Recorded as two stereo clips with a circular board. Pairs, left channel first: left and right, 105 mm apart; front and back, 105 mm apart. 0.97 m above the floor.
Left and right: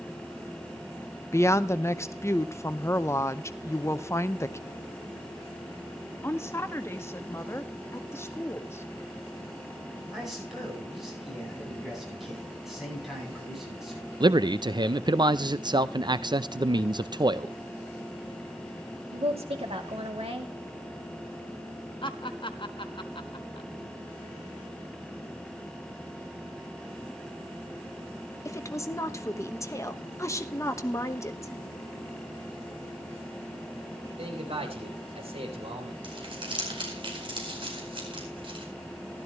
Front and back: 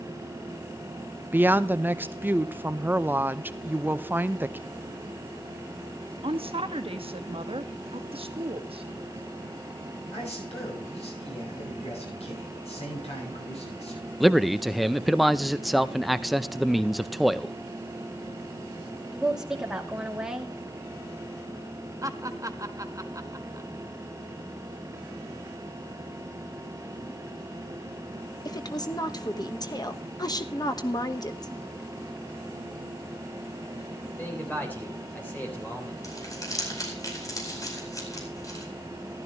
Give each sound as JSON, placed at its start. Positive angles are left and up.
{"t": 1.3, "sound": "a woman speaking", "azimuth_deg": 125, "distance_m": 0.7}
{"t": 6.2, "sound": "a woman speaking", "azimuth_deg": 155, "distance_m": 1.2}
{"t": 10.1, "sound": "a man speaking", "azimuth_deg": -5, "distance_m": 10.0}
{"t": 14.2, "sound": "a man speaking", "azimuth_deg": -90, "distance_m": 0.5}
{"t": 19.1, "sound": "a woman speaking", "azimuth_deg": -95, "distance_m": 2.5}
{"t": 22.0, "sound": "laughter", "azimuth_deg": 125, "distance_m": 1.5}
{"t": 28.4, "sound": "a woman speaking", "azimuth_deg": 35, "distance_m": 1.2}
{"t": 34.2, "sound": "a man speaking", "azimuth_deg": -75, "distance_m": 3.5}
{"t": 36.0, "sound": "crumpling", "azimuth_deg": -55, "distance_m": 4.5}